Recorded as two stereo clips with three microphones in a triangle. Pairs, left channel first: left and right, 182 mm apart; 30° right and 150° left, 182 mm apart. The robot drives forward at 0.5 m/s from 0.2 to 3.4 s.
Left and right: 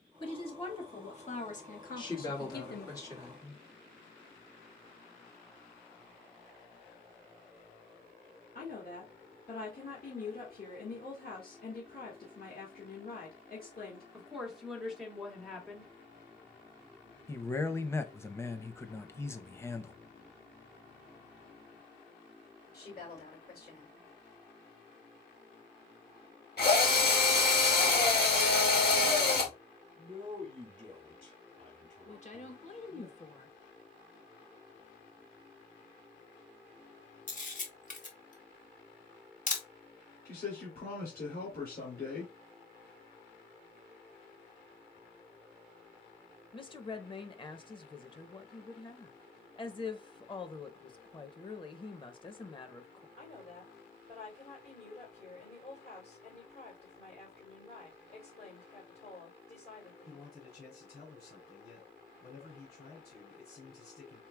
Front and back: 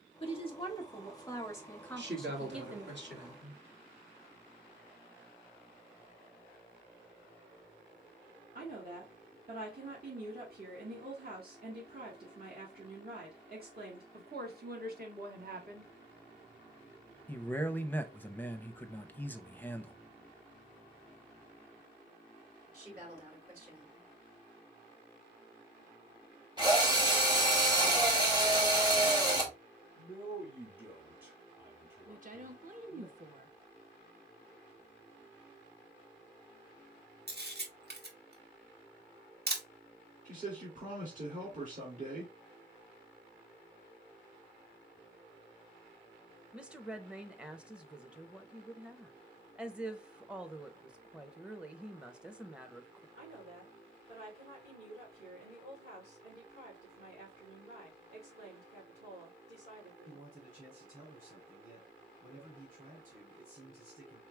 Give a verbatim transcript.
But it is wonderful what flowers can accomplish. She babbled out a question at him. I know that, but I cannot be mute up here in the old house and deprived of my afternoon ride, exclaimed. Of course, you understand what had happened. He rarely met with a man he could not easily handle. She babbled out a question. No, you don't. Which I don't blame you for. She says you promised to help her someday. Mister Redmayne asked his visitor what he would have, as if, although it was quite early, he must, as a matter of course. I know that, but I cannot be mute up here in the old house and deprived of my afternoon ride, exclaimed Capitola decidedly. He wanted a chance to tell her something, yet whenever he tried to, it seemed to stick in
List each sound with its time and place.
0.2 s a woman speaking: 30° left, 1.8 m; by 3.0 s 80° left, 0.9 m
2.0 s a woman speaking: 150° left, 1.4 m; by 3.6 s 160° left, 2 m
8.6 s a woman speaking: 120° left, 1.5 m
14.1 s a woman speaking: straight behind, 1.3 m
17.3 s a man speaking: 35° left, 0.5 m
22.7 s a woman speaking: 115° left, 4 m
26.6 s a drill: 85° left, 1.6 m
30.0 s a man speaking: 145° right, 1.3 m
32.1 s a woman speaking: 125° left, 0.8 m
37.3 s a camera shutter: 130° left, 1.1 m
40.2 s a man speaking: 115° left, 1.8 m
46.5 s a woman speaking: 70° left, 0.5 m
53.2 s a woman speaking: 130° left, 3 m
60.0 s a man speaking: 110° left, 3 m